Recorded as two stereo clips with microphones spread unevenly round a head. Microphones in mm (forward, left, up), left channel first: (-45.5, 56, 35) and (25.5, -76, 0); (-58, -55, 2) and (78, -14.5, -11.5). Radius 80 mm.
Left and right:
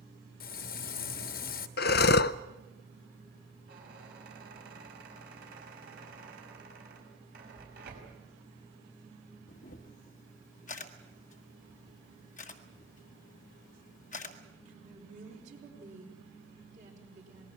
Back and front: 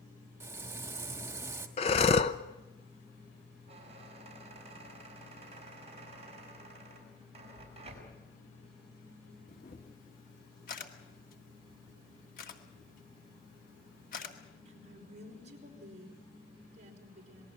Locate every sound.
0.4 s frying: 95° left, 1.2 m
1.8 s breathing: 140° left, 0.6 m
3.7 s a squeak: 30° right, 6 m
9.5 s a camera shutter: 155° left, 1.8 m
14.7 s a woman speaking: 20° right, 4.5 m